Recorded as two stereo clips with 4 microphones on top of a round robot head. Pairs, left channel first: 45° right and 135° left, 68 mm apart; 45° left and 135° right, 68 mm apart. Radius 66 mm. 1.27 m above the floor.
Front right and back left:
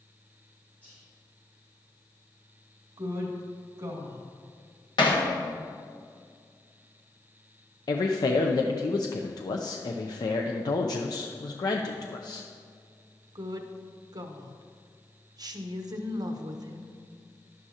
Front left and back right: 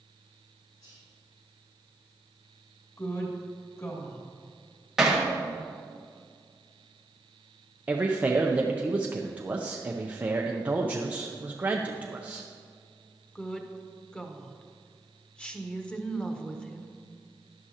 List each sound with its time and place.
0.8 s whispering: 25° left, 3.5 m
3.0 s a woman speaking: 90° left, 3 m
5.0 s hammering: 55° right, 1.5 m
7.9 s a man speaking: 65° right, 0.7 m
13.3 s a woman speaking: 120° left, 1.1 m